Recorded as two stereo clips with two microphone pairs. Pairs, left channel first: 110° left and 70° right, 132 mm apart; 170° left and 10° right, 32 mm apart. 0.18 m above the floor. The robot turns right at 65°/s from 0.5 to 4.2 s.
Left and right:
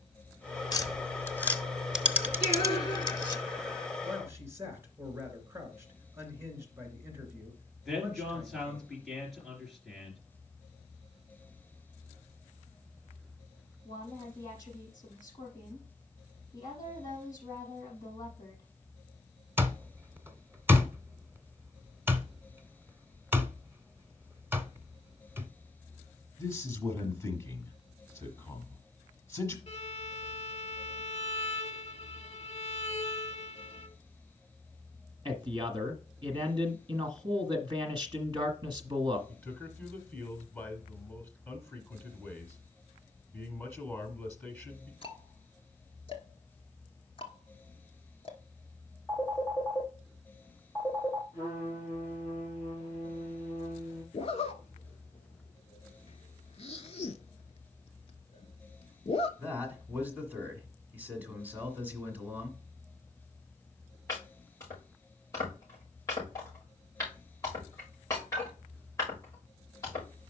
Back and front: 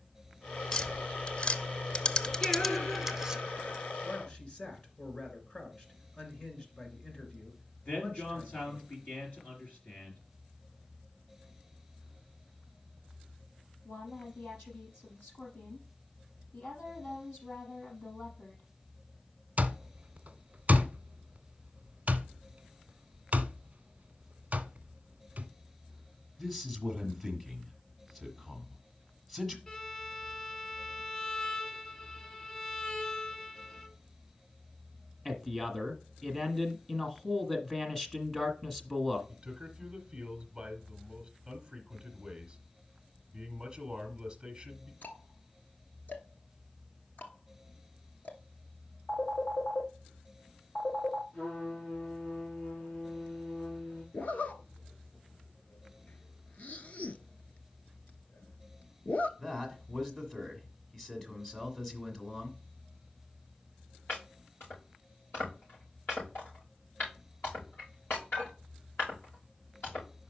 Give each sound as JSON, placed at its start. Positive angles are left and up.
{"t": 0.7, "sound": "tapping", "azimuth_deg": 125, "distance_m": 0.9}
{"t": 2.4, "sound": "singing", "azimuth_deg": 125, "distance_m": 2.5}
{"t": 4.0, "sound": "a man speaking", "azimuth_deg": -150, "distance_m": 2.5}
{"t": 7.8, "sound": "a man speaking", "azimuth_deg": -165, "distance_m": 3.5}
{"t": 13.8, "sound": "a woman speaking", "azimuth_deg": 175, "distance_m": 5.5}
{"t": 19.6, "sound": "an alarm clock", "azimuth_deg": -5, "distance_m": 0.7}
{"t": 26.4, "sound": "a man speaking", "azimuth_deg": 110, "distance_m": 1.3}
{"t": 29.7, "sound": "a violin", "azimuth_deg": 120, "distance_m": 0.5}
{"t": 35.2, "sound": "a man speaking", "azimuth_deg": -110, "distance_m": 1.4}
{"t": 39.3, "sound": "a man speaking", "azimuth_deg": 40, "distance_m": 1.0}
{"t": 45.0, "sound": "ticking", "azimuth_deg": 155, "distance_m": 1.0}
{"t": 49.1, "sound": "a phone ringing", "azimuth_deg": -175, "distance_m": 5.0}
{"t": 51.3, "sound": "a trumpet", "azimuth_deg": 180, "distance_m": 4.5}
{"t": 54.1, "sound": "a zipper", "azimuth_deg": 145, "distance_m": 0.6}
{"t": 59.4, "sound": "a man speaking", "azimuth_deg": -125, "distance_m": 1.5}
{"t": 64.1, "sound": "chopping", "azimuth_deg": 175, "distance_m": 5.5}